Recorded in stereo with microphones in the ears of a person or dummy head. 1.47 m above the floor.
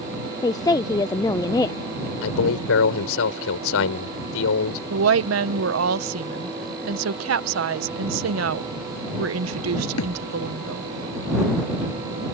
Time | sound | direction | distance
0.4 | a woman speaking | 15° left (ahead or behind) | ?
2.2 | a man speaking | 75° left (ahead or behind) | ?
4.9 | a woman speaking | 75° right (ahead or behind) | ?
10.0 | a thud | 85° left | ?